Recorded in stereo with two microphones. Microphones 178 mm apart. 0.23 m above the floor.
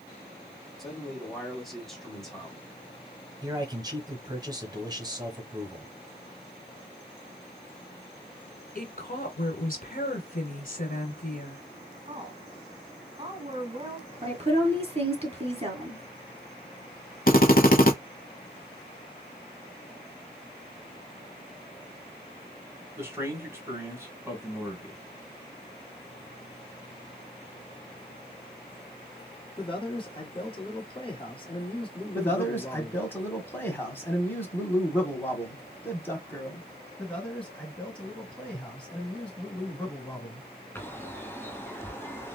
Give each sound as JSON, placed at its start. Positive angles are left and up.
{"t": 0.8, "sound": "a man speaking", "side_deg": 0, "distance_m": 1.8}
{"t": 3.4, "sound": "a man speaking", "side_deg": -25, "distance_m": 1.2}
{"t": 8.8, "sound": "a woman speaking", "side_deg": 50, "distance_m": 2.0}
{"t": 12.1, "sound": "a woman speaking", "side_deg": -30, "distance_m": 2.5}
{"t": 14.2, "sound": "a woman speaking", "side_deg": -35, "distance_m": 2.0}
{"t": 17.3, "sound": "a drill", "side_deg": 55, "distance_m": 0.9}
{"t": 23.0, "sound": "a man speaking", "side_deg": -15, "distance_m": 1.6}
{"t": 29.6, "sound": "a man speaking", "side_deg": 30, "distance_m": 1.8}
{"t": 32.1, "sound": "a man speaking", "side_deg": 10, "distance_m": 1.3}
{"t": 37.0, "sound": "a man speaking", "side_deg": 5, "distance_m": 2.5}
{"t": 40.8, "sound": "a bird", "side_deg": 15, "distance_m": 1.2}